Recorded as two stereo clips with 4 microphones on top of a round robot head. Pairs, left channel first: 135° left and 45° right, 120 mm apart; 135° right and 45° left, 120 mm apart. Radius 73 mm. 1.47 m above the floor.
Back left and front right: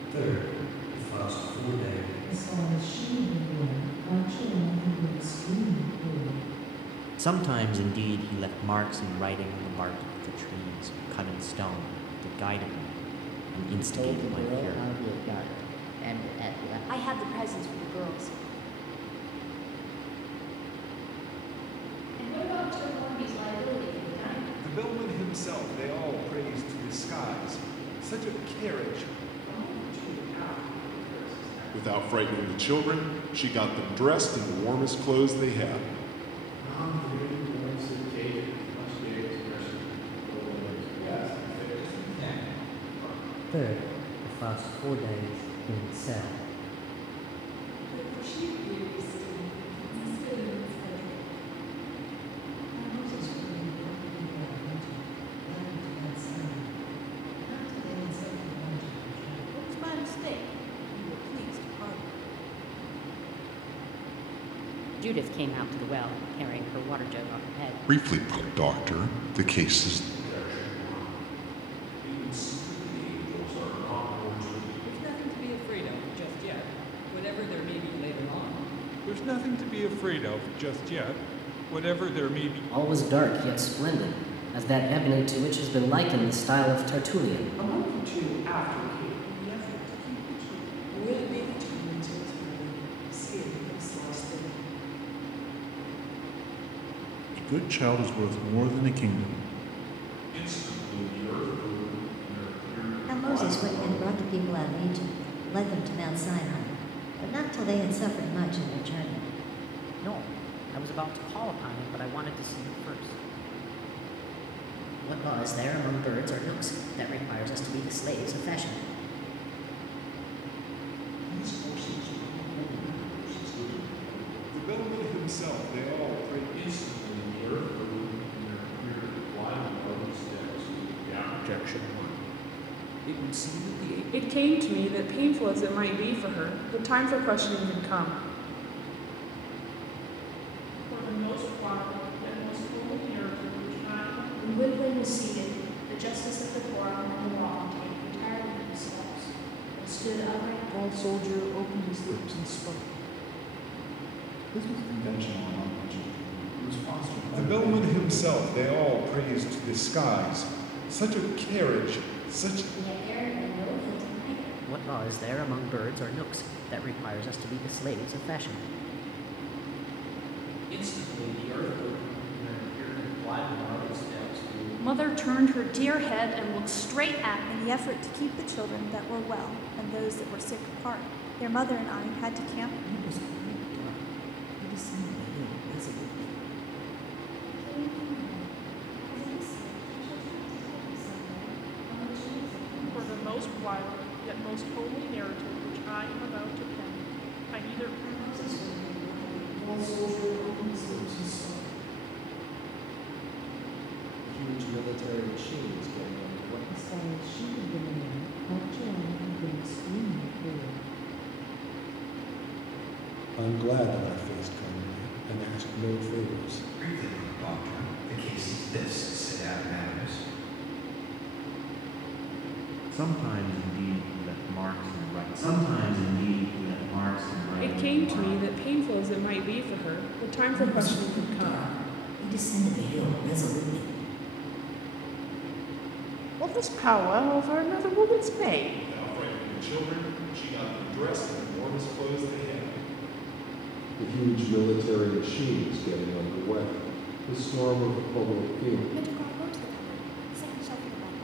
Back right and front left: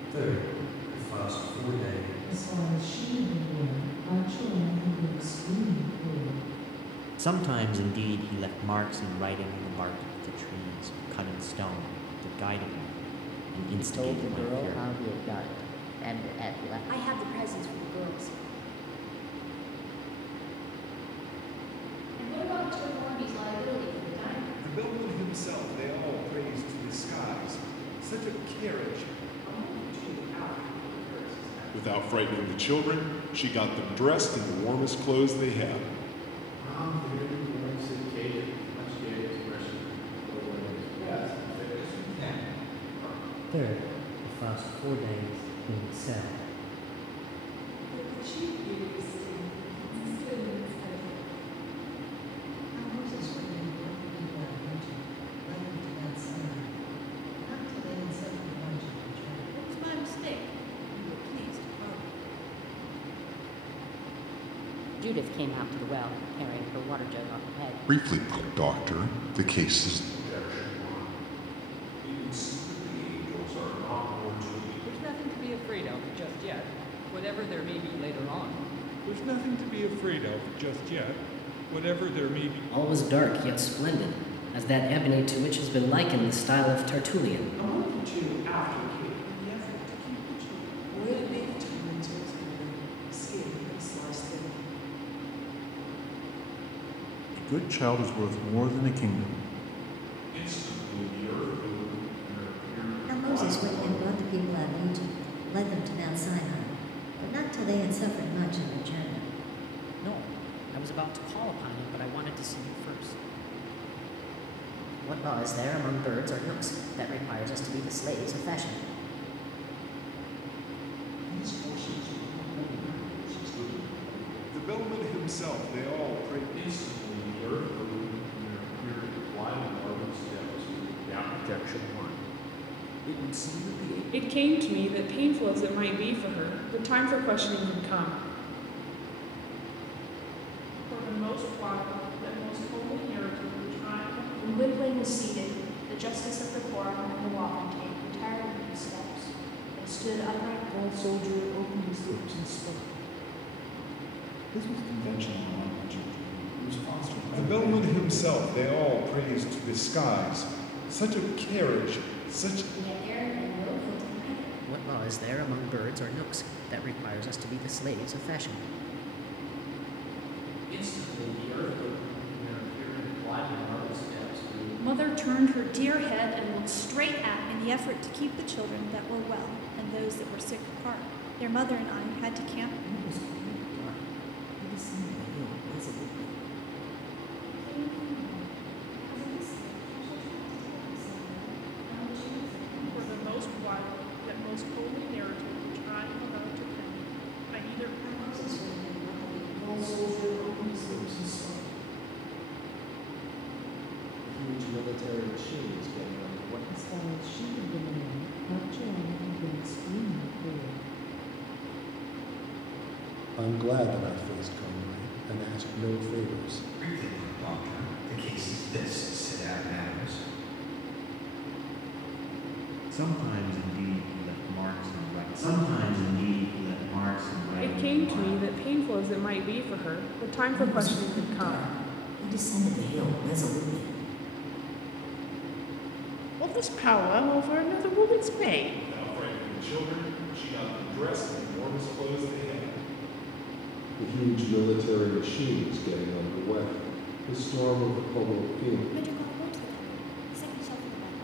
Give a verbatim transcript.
Third, the fast four day. Sometimes, indeed, he left marks in writing on the bark of the trees, cut in stone, that guided me and instigated my fear. I have the presents for the girls. And what about Terformby's liability for the diamond? The bellman himself, they all praised to the skies. Such a carriage. Without frightening the children, she got them dressed in the warmest clothes they had. Third, the first four days in cell. Judith came out to the well, carrying her water jug on her head. Briefly, Doctor, the case is... Just yet, whatever there may be. All was dark yet splendid, as that ebony to which has been likened the style of Tertullian. A month or two after came the effort to keep the children will be determined to see this last thing. A good child is worth more than a kingdom. Now Moses went and brought the people out of Egypt, led them to Mount Sinai, but not till they had suffered much in their journey. No, I was about to call upon him, but I wanted to see him first. What law is there among birds or rooks that requires us to be the slaves of fashion? The bellman himself, they all prayed instantly in the earth in their career to climb the garden steps down protection one. It would seem that the It came to me that painful as it might be for her, the time for questioning had come. When Gwynplaine was seated, the justice of the forum and the wapentake retired with themselves, and stood upright. One soldier opened his lips and spoke. This was conventional among Egypt. The bellman himself, they all praised to the skies. Such a carriage, such... What law is there among birds or nooks that requires us to be the slaves of fashion? Instantly, the earth Mother turned her dear head and looked straight at me. In the effort to keep the children that were well and those that were sick apart, their mother and I had to camp. For the most wild, yet most holy narrative which I am about to pen, I neither pronounce one soldier opens lips and spoke. Military machines getting under what he said she had been in, not Joanne had been extremely clear. I'm glad that I faced Conway and asked no favors. Briefly, Doctor, the case is this, said Adam Adams. Sometimes indeed he left marks in writing. Sometimes indeed he left marks in writing. It came to me that painful as it might be for her, the time for questioning had come. He descended the hill resolutely. What was power over another woman's maid? Without frightening the children, she got them dressed in the warmest clothes they had. The huge military machine was getting underway. The storm of public feeling.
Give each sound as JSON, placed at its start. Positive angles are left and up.
{"t": 0.1, "sound": "a man speaking", "azimuth_deg": 110, "distance_m": 4.0}
{"t": 2.2, "sound": "a woman speaking", "azimuth_deg": 30, "distance_m": 4.0}
{"t": 7.2, "sound": "a man speaking", "azimuth_deg": 0, "distance_m": 0.6}
{"t": 13.8, "sound": "a man speaking", "azimuth_deg": -50, "distance_m": 0.9}
{"t": 16.9, "sound": "a woman speaking", "azimuth_deg": 40, "distance_m": 1.0}
{"t": 22.2, "sound": "a woman speaking", "azimuth_deg": 95, "distance_m": 3.0}
{"t": 24.6, "sound": "a man speaking", "azimuth_deg": 40, "distance_m": 1.5}
{"t": 29.4, "sound": "a woman speaking", "azimuth_deg": 120, "distance_m": 4.5}
{"t": 31.7, "sound": "a man speaking", "azimuth_deg": -95, "distance_m": 1.0}
{"t": 36.6, "sound": "a man speaking", "azimuth_deg": 125, "distance_m": 3.5}
{"t": 41.7, "sound": "a man speaking", "azimuth_deg": 90, "distance_m": 5.0}
{"t": 43.5, "sound": "a man speaking", "azimuth_deg": 65, "distance_m": 0.7}
{"t": 47.9, "sound": "a woman speaking", "azimuth_deg": 100, "distance_m": 3.0}
{"t": 52.7, "sound": "a woman speaking", "azimuth_deg": 140, "distance_m": 3.5}
{"t": 59.5, "sound": "a woman speaking", "azimuth_deg": 25, "distance_m": 1.0}
{"t": 65.0, "sound": "a woman speaking", "azimuth_deg": -10, "distance_m": 0.6}
{"t": 67.9, "sound": "a man speaking", "azimuth_deg": -5, "distance_m": 0.7}
{"t": 70.1, "sound": "a man speaking", "azimuth_deg": 115, "distance_m": 5.0}
{"t": 74.8, "sound": "a man speaking", "azimuth_deg": 130, "distance_m": 1.0}
{"t": 79.1, "sound": "a man speaking", "azimuth_deg": 45, "distance_m": 0.8}
{"t": 82.7, "sound": "a man speaking", "azimuth_deg": -110, "distance_m": 0.9}
{"t": 87.6, "sound": "a woman speaking", "azimuth_deg": 30, "distance_m": 2.5}
{"t": 89.2, "sound": "a woman speaking", "azimuth_deg": 180, "distance_m": 2.5}
{"t": 90.9, "sound": "a woman speaking", "azimuth_deg": 165, "distance_m": 2.5}
{"t": 97.3, "sound": "a man speaking", "azimuth_deg": -65, "distance_m": 0.7}
{"t": 100.3, "sound": "a man speaking", "azimuth_deg": 50, "distance_m": 4.5}
{"t": 103.1, "sound": "a woman speaking", "azimuth_deg": 50, "distance_m": 1.3}
{"t": 110.0, "sound": "a man speaking", "azimuth_deg": -145, "distance_m": 0.6}
{"t": 115.0, "sound": "a man speaking", "azimuth_deg": 115, "distance_m": 1.1}
{"t": 121.2, "sound": "a man speaking", "azimuth_deg": 105, "distance_m": 3.0}
{"t": 124.5, "sound": "a man speaking", "azimuth_deg": -40, "distance_m": 1.1}
{"t": 126.5, "sound": "a man speaking", "azimuth_deg": 150, "distance_m": 1.8}
{"t": 131.3, "sound": "a man speaking", "azimuth_deg": -65, "distance_m": 0.8}
{"t": 134.1, "sound": "a woman speaking", "azimuth_deg": 20, "distance_m": 1.0}
{"t": 140.9, "sound": "a woman speaking", "azimuth_deg": 130, "distance_m": 1.4}
{"t": 144.4, "sound": "a woman speaking", "azimuth_deg": 140, "distance_m": 2.5}
{"t": 150.7, "sound": "a man speaking", "azimuth_deg": 50, "distance_m": 0.6}
{"t": 154.5, "sound": "a man speaking", "azimuth_deg": -175, "distance_m": 1.7}
{"t": 157.3, "sound": "a man speaking", "azimuth_deg": -90, "distance_m": 1.2}
{"t": 162.7, "sound": "a woman speaking", "azimuth_deg": 75, "distance_m": 3.0}
{"t": 164.7, "sound": "a man speaking", "azimuth_deg": 55, "distance_m": 0.6}
{"t": 170.7, "sound": "a man speaking", "azimuth_deg": 40, "distance_m": 3.5}
{"t": 174.8, "sound": "a woman speaking", "azimuth_deg": 50, "distance_m": 1.0}
{"t": 177.5, "sound": "a woman speaking", "azimuth_deg": 65, "distance_m": 0.7}
{"t": 182.8, "sound": "a man speaking", "azimuth_deg": -30, "distance_m": 0.9}
{"t": 187.5, "sound": "a woman speaking", "azimuth_deg": 15, "distance_m": 1.4}
{"t": 192.9, "sound": "a woman speaking", "azimuth_deg": 50, "distance_m": 0.9}
{"t": 198.0, "sound": "a woman speaking", "azimuth_deg": 110, "distance_m": 5.0}
{"t": 199.6, "sound": "a man speaking", "azimuth_deg": 100, "distance_m": 3.0}
{"t": 204.2, "sound": "a man speaking", "azimuth_deg": -15, "distance_m": 1.0}
{"t": 206.7, "sound": "a woman speaking", "azimuth_deg": -170, "distance_m": 0.6}
{"t": 213.4, "sound": "a man speaking", "azimuth_deg": 100, "distance_m": 1.0}
{"t": 216.8, "sound": "a man speaking", "azimuth_deg": 30, "distance_m": 4.5}
{"t": 222.9, "sound": "a man speaking", "azimuth_deg": 30, "distance_m": 0.7}
{"t": 225.3, "sound": "a man speaking", "azimuth_deg": 10, "distance_m": 3.0}
{"t": 227.6, "sound": "a woman speaking", "azimuth_deg": 150, "distance_m": 0.6}
{"t": 230.5, "sound": "a man speaking", "azimuth_deg": 105, "distance_m": 2.5}
{"t": 236.4, "sound": "a woman speaking", "azimuth_deg": -115, "distance_m": 0.7}
{"t": 238.8, "sound": "a man speaking", "azimuth_deg": 5, "distance_m": 4.5}
{"t": 244.0, "sound": "a man speaking", "azimuth_deg": -175, "distance_m": 1.0}
{"t": 248.9, "sound": "a woman speaking", "azimuth_deg": -105, "distance_m": 1.0}